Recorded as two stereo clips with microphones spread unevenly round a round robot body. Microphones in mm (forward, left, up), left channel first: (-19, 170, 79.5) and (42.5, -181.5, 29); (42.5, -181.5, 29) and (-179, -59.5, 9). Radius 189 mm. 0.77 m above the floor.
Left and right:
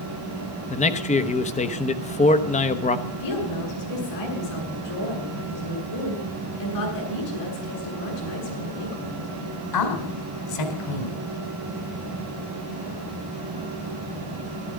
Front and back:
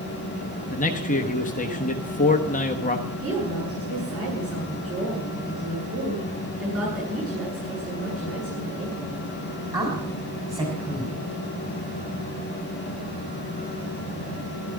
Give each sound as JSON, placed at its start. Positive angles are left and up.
{"t": 0.7, "sound": "a man speaking", "azimuth_deg": 25, "distance_m": 1.0}
{"t": 3.1, "sound": "a woman speaking", "azimuth_deg": 95, "distance_m": 8.0}
{"t": 9.7, "sound": "a woman speaking", "azimuth_deg": 70, "distance_m": 4.0}